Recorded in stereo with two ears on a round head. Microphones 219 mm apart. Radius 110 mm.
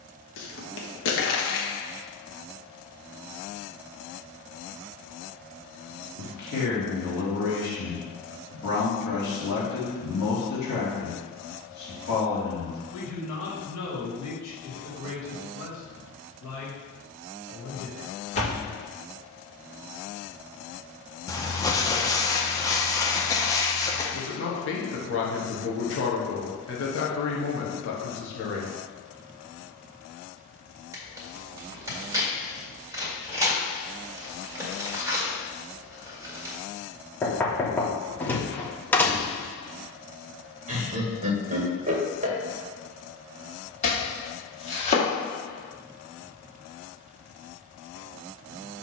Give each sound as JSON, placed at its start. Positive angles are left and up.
{"t": 0.4, "sound": "a pop", "side_deg": 55, "distance_m": 1.3}
{"t": 6.2, "sound": "a man speaking", "side_deg": 40, "distance_m": 2.5}
{"t": 12.9, "sound": "a man speaking", "side_deg": 65, "distance_m": 2.5}
{"t": 18.3, "sound": "a door slam", "side_deg": 30, "distance_m": 1.6}
{"t": 21.3, "sound": "crumpling", "side_deg": 15, "distance_m": 0.8}
{"t": 24.1, "sound": "a man speaking", "side_deg": 55, "distance_m": 1.3}
{"t": 30.9, "sound": "tearing paper", "side_deg": -15, "distance_m": 2.0}
{"t": 37.2, "sound": "knocking", "side_deg": 10, "distance_m": 1.0}
{"t": 40.7, "sound": "laughter", "side_deg": -30, "distance_m": 1.9}
{"t": 43.8, "sound": "chopping", "side_deg": 30, "distance_m": 1.9}